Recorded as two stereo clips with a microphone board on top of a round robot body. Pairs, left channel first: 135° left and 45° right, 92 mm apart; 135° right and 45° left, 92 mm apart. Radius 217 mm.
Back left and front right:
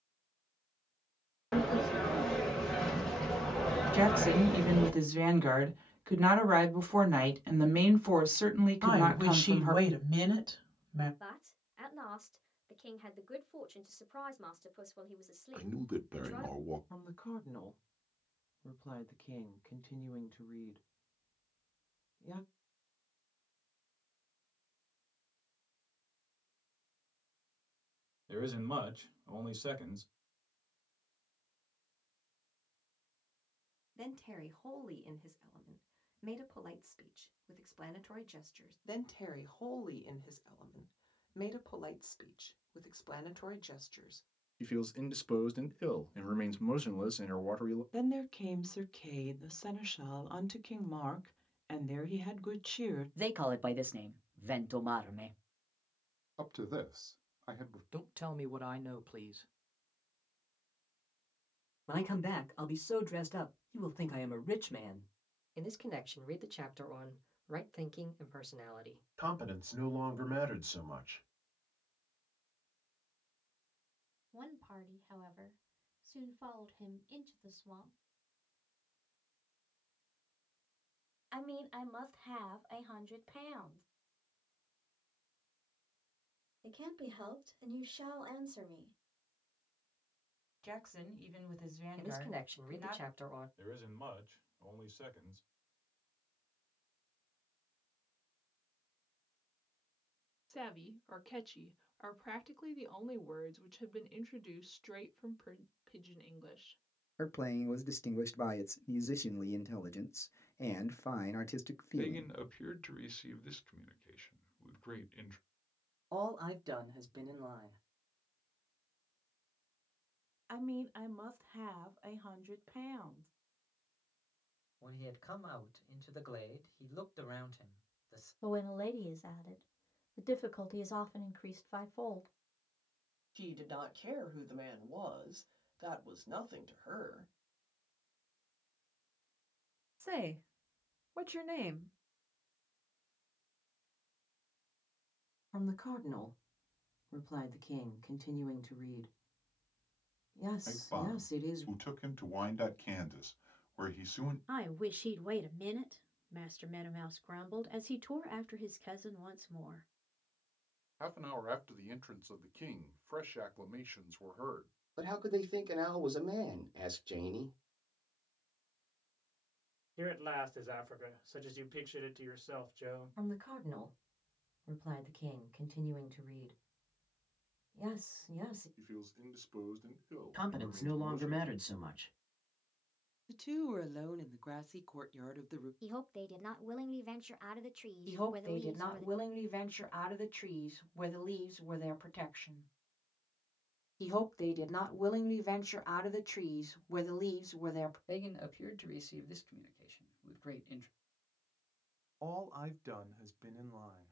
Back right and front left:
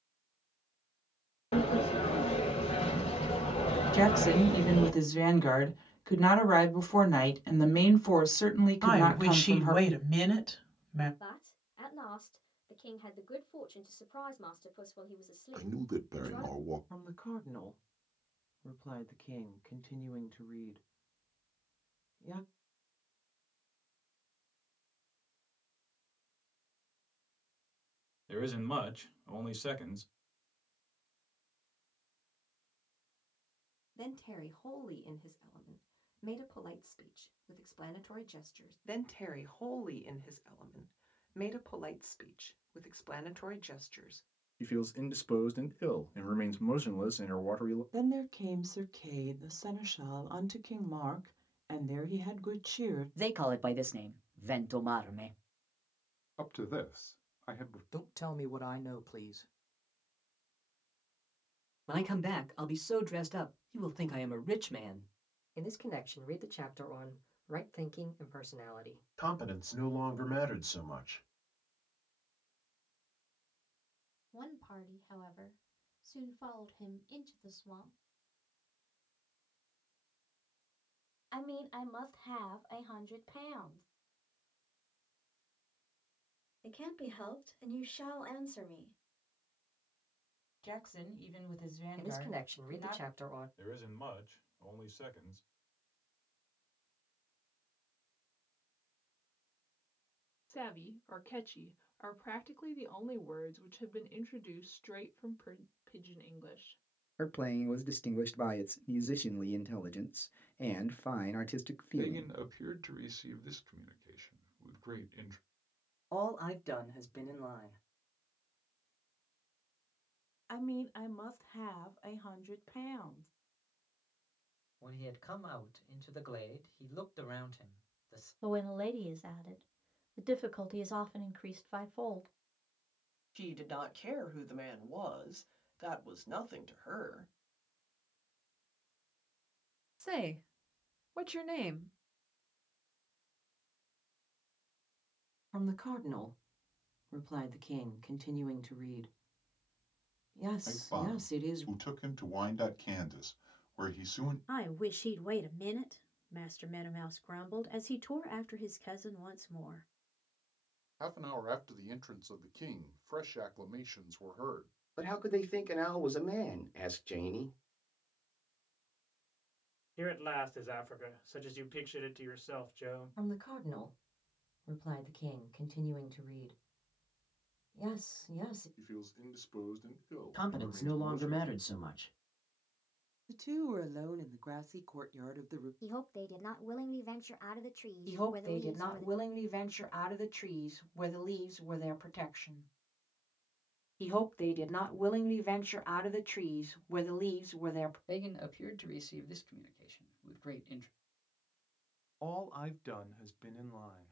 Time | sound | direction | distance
1.5 | a sliding door | 140° right | 0.6 m
3.9 | a woman speaking | 105° right | 1.8 m
8.8 | a woman speaking | 50° right | 1.6 m
11.2 | a man speaking | 130° right | 1.2 m
15.5 | a man speaking | 20° left | 0.8 m
16.9 | a woman speaking | straight behind | 0.8 m
28.3 | a man speaking | 45° right | 1.7 m
34.0 | a woman speaking | 130° right | 1.2 m
38.9 | a woman speaking | 155° left | 1.1 m
44.6 | a man speaking | 155° right | 0.9 m
47.9 | a woman speaking | 55° left | 1.0 m
53.2 | a man speaking | 5° left | 0.7 m
56.4 | a man speaking | 75° right | 1.0 m
57.9 | a woman speaking | 110° right | 0.8 m
61.9 | a man speaking | 125° left | 1.3 m
65.6 | a man speaking | 130° right | 1.1 m
69.2 | a man speaking | 100° right | 1.5 m
74.3 | a woman speaking | 110° right | 1.8 m
81.3 | a woman speaking | 125° right | 1.8 m
86.6 | a woman speaking | 65° right | 1.4 m
90.6 | a woman speaking | 125° right | 1.5 m
92.0 | a man speaking | 5° left | 1.4 m
93.6 | a man speaking | 95° right | 1.7 m
100.5 | a woman speaking | 135° right | 1.1 m
107.2 | a man speaking | 170° left | 0.8 m
112.0 | a man speaking | 60° left | 1.0 m
116.1 | a man speaking | 80° right | 1.2 m
120.5 | a woman speaking | 95° right | 0.9 m
124.8 | a man speaking | straight behind | 1.2 m
128.4 | a woman speaking | 115° left | 1.3 m
133.3 | a woman speaking | 40° right | 1.3 m
140.0 | a woman speaking | 25° right | 0.8 m
145.5 | a woman speaking | 125° left | 1.4 m
150.7 | a man speaking | 165° right | 1.3 m
154.5 | a woman speaking | 95° right | 1.0 m
161.0 | a man speaking | 15° left | 0.9 m
165.0 | a man speaking | 65° right | 1.2 m
170.0 | a man speaking | 70° right | 1.4 m
173.2 | a woman speaking | 115° right | 1.7 m
178.8 | a man speaking | 95° right | 1.2 m
180.3 | a man speaking | 120° right | 1.9 m
183.3 | a woman speaking | 45° left | 0.8 m
185.8 | a woman speaking | 120° right | 0.8 m
188.1 | a woman speaking | 170° right | 1.5 m
194.0 | a woman speaking | 165° left | 1.0 m
198.1 | a man speaking | 175° right | 1.1 m
202.2 | a man speaking | 70° right | 0.8 m